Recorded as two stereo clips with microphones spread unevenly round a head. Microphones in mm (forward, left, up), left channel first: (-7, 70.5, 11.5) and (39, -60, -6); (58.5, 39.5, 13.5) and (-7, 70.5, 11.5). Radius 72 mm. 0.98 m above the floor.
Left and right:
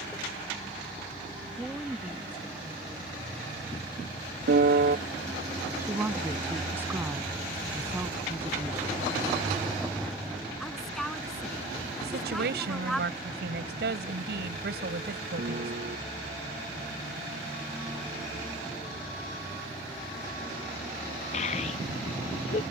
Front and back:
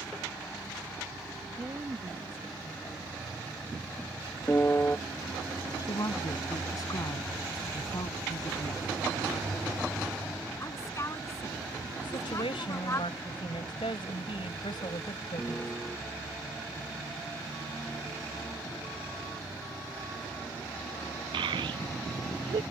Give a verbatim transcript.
The wonders we describe and help individuals. The situation in Mark Phoenix does indeed bristle with difficulties.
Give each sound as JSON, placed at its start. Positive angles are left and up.
{"t": 1.6, "sound": "a woman speaking", "azimuth_deg": -155}
{"t": 4.5, "sound": "a piano", "azimuth_deg": -95}
{"t": 5.8, "sound": "a woman speaking", "azimuth_deg": 5}
{"t": 10.6, "sound": "a woman speaking", "azimuth_deg": 20}
{"t": 12.0, "sound": "a woman speaking", "azimuth_deg": -65}
{"t": 15.4, "sound": "a piano", "azimuth_deg": -105}
{"t": 21.3, "sound": "a child speaking", "azimuth_deg": 155}